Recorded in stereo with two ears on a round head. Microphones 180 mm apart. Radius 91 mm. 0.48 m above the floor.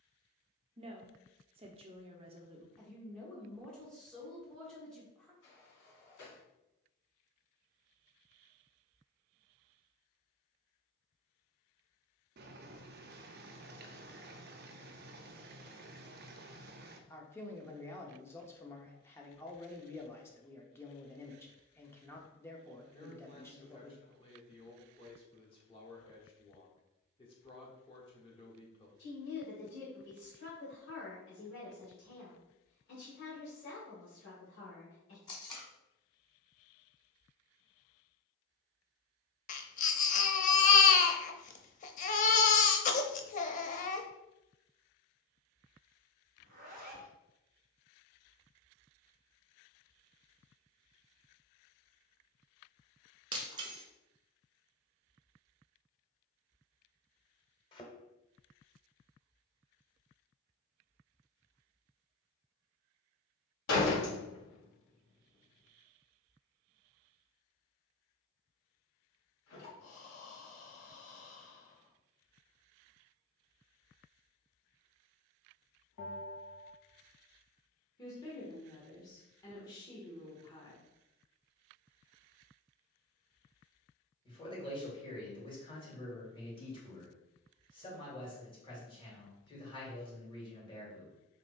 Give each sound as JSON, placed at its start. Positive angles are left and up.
{"t": 0.8, "sound": "a woman speaking", "side_deg": -30, "distance_m": 0.7}
{"t": 2.8, "sound": "a woman speaking", "side_deg": 5, "distance_m": 1.2}
{"t": 5.4, "sound": "a sliding door", "side_deg": 70, "distance_m": 2.0}
{"t": 12.4, "sound": "boiling", "side_deg": -50, "distance_m": 0.5}
{"t": 17.1, "sound": "a man speaking", "side_deg": 10, "distance_m": 0.7}
{"t": 22.9, "sound": "a man speaking", "side_deg": 25, "distance_m": 1.2}
{"t": 29.0, "sound": "a woman speaking", "side_deg": 60, "distance_m": 2.0}
{"t": 35.3, "sound": "tape being pulled", "side_deg": 20, "distance_m": 1.4}
{"t": 39.5, "sound": "a baby crying", "side_deg": 40, "distance_m": 0.5}
{"t": 46.4, "sound": "a zipper", "side_deg": -50, "distance_m": 1.3}
{"t": 53.3, "sound": "breaking glass", "side_deg": -25, "distance_m": 1.3}
{"t": 57.7, "sound": "a thud", "side_deg": 25, "distance_m": 0.9}
{"t": 63.7, "sound": "a door slam", "side_deg": 70, "distance_m": 2.5}
{"t": 69.8, "sound": "breathing", "side_deg": 60, "distance_m": 1.7}
{"t": 76.0, "sound": "a bell", "side_deg": 80, "distance_m": 1.2}
{"t": 78.0, "sound": "a woman speaking", "side_deg": 20, "distance_m": 1.4}
{"t": 84.2, "sound": "a man speaking", "side_deg": 25, "distance_m": 2.5}